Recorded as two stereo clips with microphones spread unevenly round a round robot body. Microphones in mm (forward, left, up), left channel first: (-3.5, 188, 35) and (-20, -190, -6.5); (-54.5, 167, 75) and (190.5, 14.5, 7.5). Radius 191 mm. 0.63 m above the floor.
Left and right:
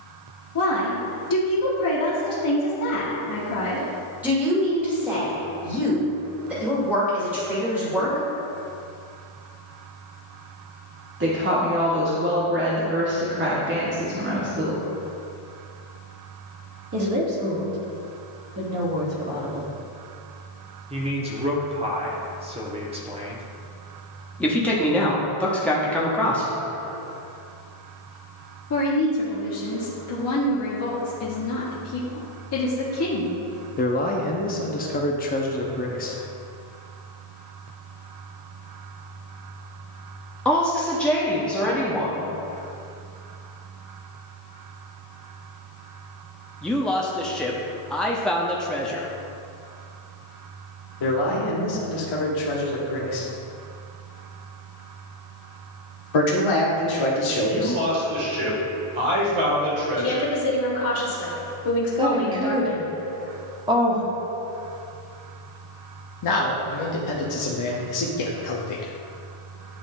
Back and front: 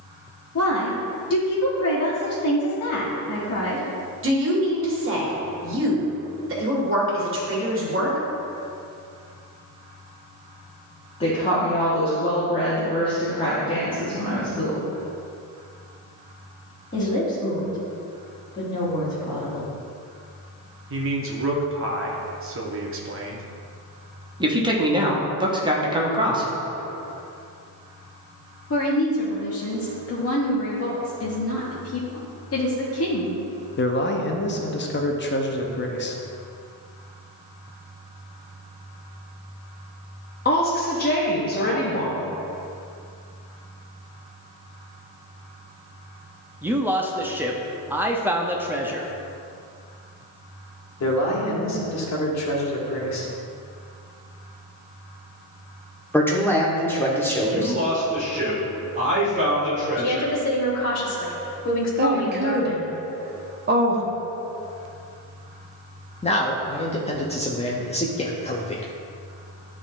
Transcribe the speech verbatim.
"Why, do people prey on such things as that?" I cried. "Do you mean to say, you, that your work is a traitor's work?" They taught me all those well-bred aristocratic dances when I was little. His lips moved, but no words were audible. "He means rook pie," Sylvie explained. "If you take me now, Buck's got to come across." For in these revolutions, the one who revolts is not the people, it is the king. There lie endless undiscovered treasures of grace. Ask Sir James or anyone. You lost the ship, I found the treasure. There lie endless undiscovered treasures of grace. Bertrand laughed and shrugged his shoulders. You lost the ship, I found the treasure. He entered the sitting room cautiously, moving slowly in the dark. Oh. Now, my independence as a man is again elevated.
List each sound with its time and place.
0.6 s a woman speaking: 115° left, 1.7 m
4.2 s a woman speaking: 10° right, 1.9 m
11.2 s a woman speaking: 130° right, 1.0 m
16.9 s a woman speaking: 125° right, 1.8 m
20.9 s a man speaking: 25° right, 1.0 m
24.4 s a man speaking: 5° right, 1.0 m
28.7 s a woman speaking: 120° left, 1.0 m
33.8 s a man speaking: 130° left, 0.6 m
40.5 s a woman speaking: 175° right, 0.8 m
46.6 s a man speaking: 15° right, 0.5 m
51.0 s a man speaking: 115° left, 1.6 m
56.1 s a man speaking: 60° left, 1.6 m
57.5 s a man speaking: 95° right, 2 m
60.0 s a woman speaking: 115° left, 2 m
62.0 s a woman speaking: 25° right, 1.0 m
66.2 s a man speaking: 70° left, 0.7 m